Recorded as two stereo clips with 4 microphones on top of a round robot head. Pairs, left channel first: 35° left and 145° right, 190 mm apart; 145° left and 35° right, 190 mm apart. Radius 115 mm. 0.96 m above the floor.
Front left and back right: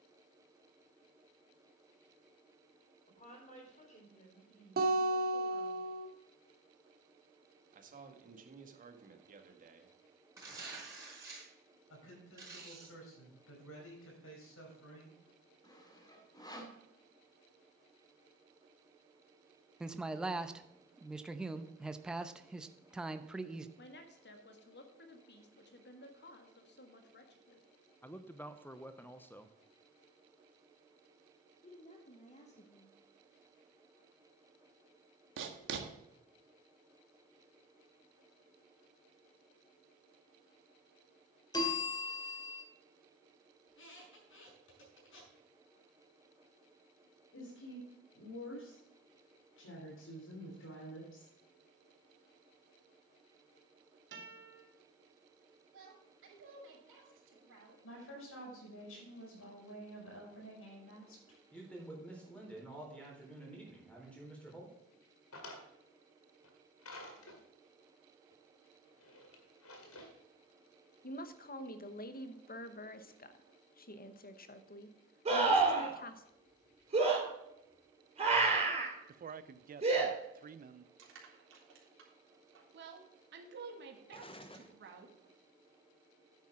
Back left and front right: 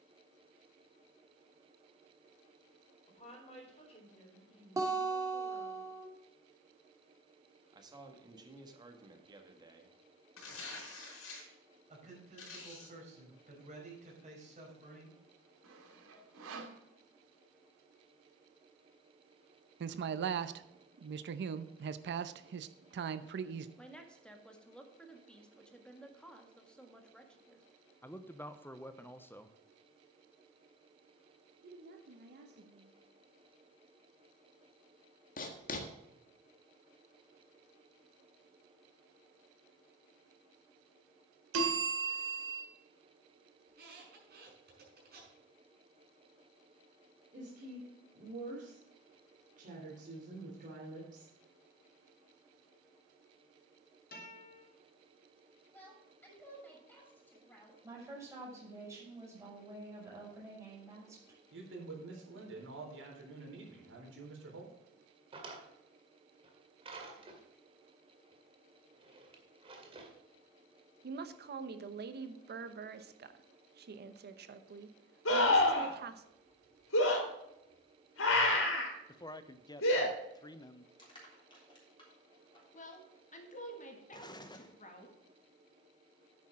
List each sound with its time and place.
3.1 s a woman speaking: 85° left, 4 m
4.8 s a guitar: 105° right, 1.9 m
7.7 s a man speaking: 100° right, 1.7 m
10.4 s tearing paper: 135° left, 4.5 m
11.9 s a man speaking: 20° left, 5 m
15.6 s sawing: 40° right, 1.8 m
19.8 s a man speaking: 60° right, 0.7 m
23.8 s a woman speaking: 60° left, 1.7 m
28.0 s a man speaking: 90° left, 0.7 m
31.6 s a woman speaking: 15° right, 1.4 m
35.4 s writing: 165° right, 1.6 m
41.5 s a bell: 40° right, 1.8 m
43.7 s a squeak: 10° left, 5.5 m
47.3 s a woman speaking: 15° left, 3 m
54.1 s a guitar: 170° right, 3 m
55.7 s a woman speaking: 135° right, 5.5 m
57.8 s a woman speaking: 45° left, 5.5 m
61.5 s a man speaking: 50° right, 4 m
65.3 s a drawer: 30° left, 2 m
71.0 s a woman speaking: 5° right, 1.0 m
75.2 s a scream: 155° left, 3.5 m
79.1 s a man speaking: 150° right, 0.7 m
81.0 s crushing: 145° right, 3.5 m
82.7 s a woman speaking: 165° right, 1.9 m
84.1 s an explosion: 85° left, 0.9 m